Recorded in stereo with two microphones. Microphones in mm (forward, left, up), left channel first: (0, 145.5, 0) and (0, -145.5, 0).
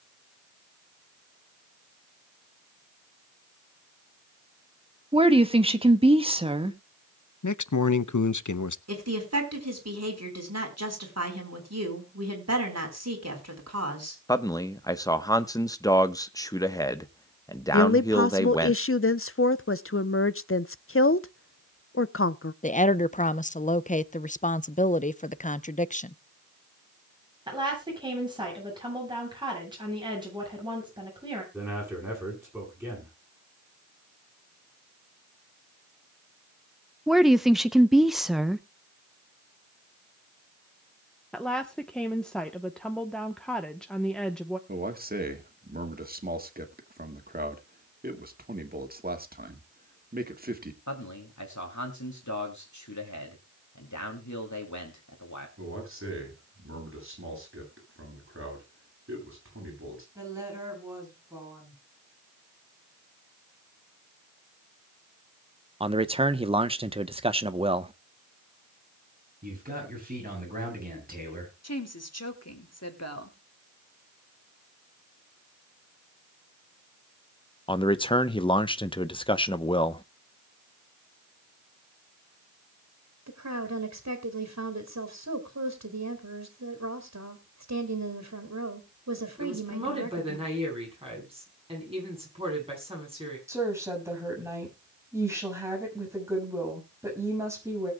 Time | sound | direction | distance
5.1 | a woman speaking | 20° right (ahead or behind) | 1.4 m
7.4 | a man speaking | 85° left | 0.6 m
8.9 | a woman speaking | 60° right (ahead or behind) | 4 m
14.3 | a man speaking | 10° left (ahead or behind) | 1.0 m
17.7 | a woman speaking | 45° left (ahead or behind) | 0.6 m
22.6 | a woman speaking | 25° left (ahead or behind) | 0.6 m
27.5 | a woman speaking | 15° right (ahead or behind) | 8.5 m
31.5 | a man speaking | 10° right (ahead or behind) | 8.5 m
37.1 | a woman speaking | centre (ahead or behind) | 0.6 m
41.3 | a woman speaking | 5° left (ahead or behind) | 0.9 m
44.7 | a man speaking | 30° right (ahead or behind) | 1.8 m
50.9 | a man speaking | 75° left (ahead or behind) | 2.5 m
55.6 | a man speaking | 45° right (ahead or behind) | 8.5 m
60.1 | a woman speaking | 10° right (ahead or behind) | 10 m
65.8 | a man speaking | 20° right (ahead or behind) | 0.8 m
69.4 | a man speaking | 30° right (ahead or behind) | 8.5 m
71.6 | a woman speaking | 60° left (ahead or behind) | 2.5 m
77.7 | a man speaking | 15° left (ahead or behind) | 0.7 m
83.3 | a woman speaking | 70° right (ahead or behind) | 2.5 m
89.4 | a woman speaking | 20° right (ahead or behind) | 9 m
93.5 | a woman speaking | 10° right (ahead or behind) | 6.5 m